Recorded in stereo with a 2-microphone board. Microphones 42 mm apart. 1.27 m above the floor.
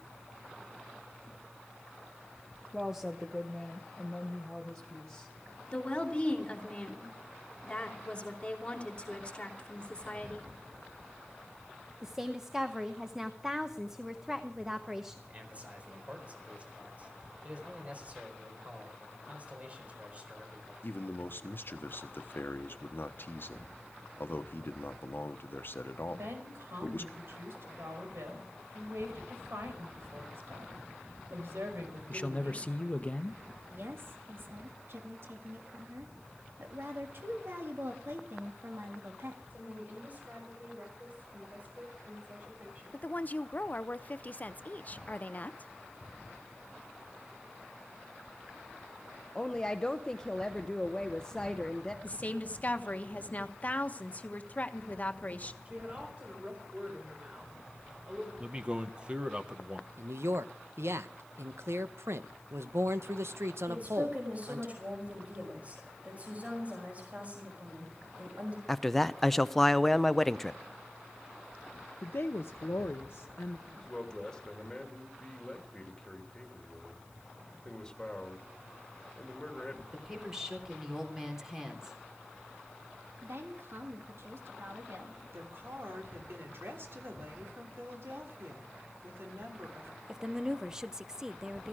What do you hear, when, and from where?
2.7 s a woman speaking: 15° right (ahead or behind), 0.9 m; by 5.3 s 10° left (ahead or behind), 2 m
5.7 s a woman speaking: 25° left (ahead or behind), 3 m
12.0 s a woman speaking: 10° right (ahead or behind), 0.8 m
15.3 s a man speaking: 30° right (ahead or behind), 4 m
20.8 s a man speaking: 55° left (ahead or behind), 1.1 m
26.1 s a woman speaking: 70° right (ahead or behind), 5 m
32.1 s a man speaking: 30° left (ahead or behind), 1.0 m
33.7 s a woman speaking: 60° right (ahead or behind), 2.5 m
39.5 s a woman speaking: 40° right (ahead or behind), 6.5 m
42.9 s a woman speaking: 40° left (ahead or behind), 0.7 m
49.4 s a woman speaking: 20° left (ahead or behind), 0.8 m
52.0 s a woman speaking: 40° left (ahead or behind), 1.2 m
55.6 s a woman speaking: 25° right (ahead or behind), 6 m
58.4 s a man speaking: 25° right (ahead or behind), 1.1 m
60.0 s a man speaking: 85° right, 0.9 m
63.7 s a woman speaking: 35° right (ahead or behind), 5 m
68.7 s a man speaking: 5° left (ahead or behind), 0.6 m
72.0 s a woman speaking: 60° left (ahead or behind), 0.8 m
73.7 s a man speaking: 15° left (ahead or behind), 2.5 m
79.9 s a woman speaking: 15° right (ahead or behind), 3.5 m
83.2 s a woman speaking: 70° right (ahead or behind), 2.5 m
85.3 s a woman speaking: 65° right (ahead or behind), 3 m
90.1 s a woman speaking: 15° right (ahead or behind), 0.8 m